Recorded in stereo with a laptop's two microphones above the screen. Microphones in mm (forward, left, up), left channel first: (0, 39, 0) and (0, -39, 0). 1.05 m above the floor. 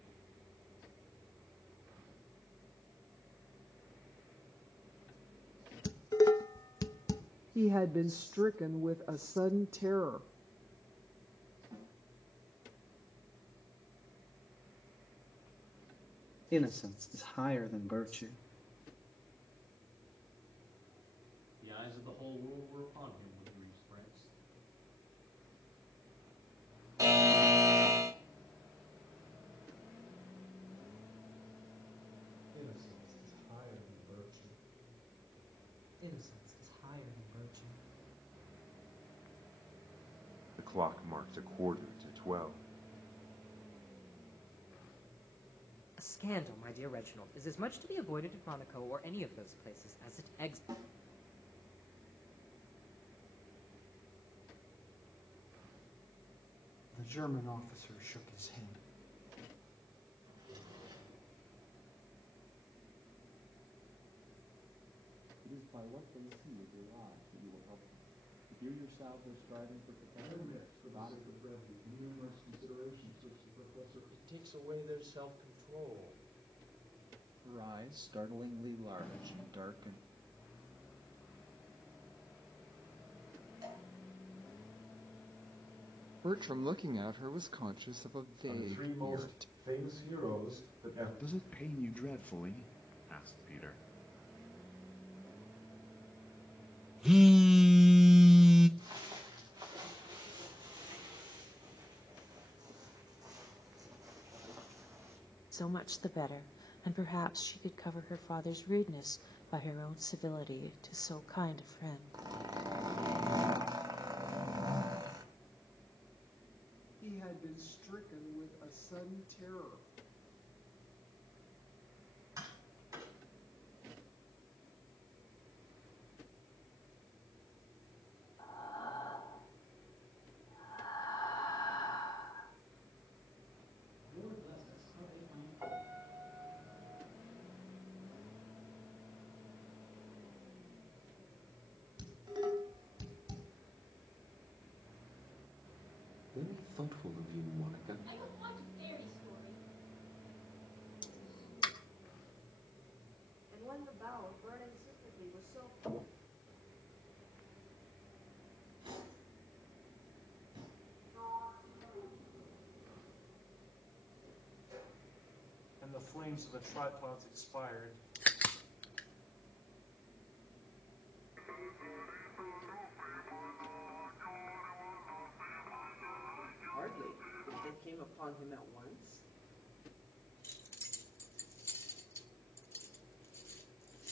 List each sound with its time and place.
5.8 s dishes clattering: 45° left (ahead or behind), 0.5 m
7.5 s a woman speaking: 35° right (ahead or behind), 0.6 m
11.7 s a snare drum: 55° right (ahead or behind), 6 m
16.5 s a man speaking: 15° left (ahead or behind), 1.2 m
21.6 s a man speaking: 70° right (ahead or behind), 7.5 m
27.0 s a buzzer: 40° right (ahead or behind), 0.9 m
32.5 s a man speaking: 80° right, 4 m
36.0 s a man speaking: 65° right (ahead or behind), 4 m
40.6 s a man speaking: 65° right (ahead or behind), 1.0 m
46.0 s a man speaking: 30° left (ahead or behind), 0.9 m
50.7 s a snare drum: 55° right (ahead or behind), 1.8 m
56.9 s a man speaking: 35° left (ahead or behind), 2.5 m
60.3 s a drawer: 75° right (ahead or behind), 8 m
65.4 s a man speaking: 70° right (ahead or behind), 2.5 m
70.2 s a man speaking: 75° right (ahead or behind), 8.5 m
74.1 s a man speaking: 85° right, 3.5 m
77.4 s a man speaking: 65° right (ahead or behind), 1.6 m
79.0 s an explosion: 20° left (ahead or behind), 4.5 m
83.6 s dripping: 70° right (ahead or behind), 5.5 m
86.2 s a woman speaking: 75° right (ahead or behind), 0.6 m
88.5 s a man speaking: 70° right (ahead or behind), 7 m
91.2 s a man speaking: 20° left (ahead or behind), 0.8 m
97.0 s a phone buzzing: 5° right (ahead or behind), 0.9 m
98.8 s footsteps: 75° right (ahead or behind), 6 m; by 105.2 s 35° right (ahead or behind), 3 m
105.5 s a woman speaking: 55° left (ahead or behind), 0.6 m
112.1 s a zipper: 60° right (ahead or behind), 2.5 m
117.0 s a woman speaking: 30° left (ahead or behind), 2 m
122.4 s tapping: 45° right (ahead or behind), 7 m
128.4 s breathing: 65° left (ahead or behind), 2.5 m
134.1 s a man speaking: 70° right (ahead or behind), 7.5 m
135.6 s a piano: 35° right (ahead or behind), 6 m
142.0 s dishes clattering: 80° right, 4 m
146.3 s a man speaking: 85° right, 2.5 m
148.1 s a woman speaking: 80° right, 8 m
151.0 s a pop: 80° left, 0.9 m
153.5 s a woman speaking: 35° right (ahead or behind), 3 m
155.8 s knocking: 15° right (ahead or behind), 4 m
158.8 s cutlery clinking: 85° right, 9.5 m
161.1 s a sliding door: 50° right (ahead or behind), 7 m
165.8 s a man speaking: 35° left (ahead or behind), 3.5 m
168.2 s a crack: 20° left (ahead or behind), 0.8 m
171.4 s singing: 10° right (ahead or behind), 1.0 m
176.7 s a woman speaking: 20° left (ahead or behind), 3 m
180.4 s keys jangling: 35° left (ahead or behind), 0.8 m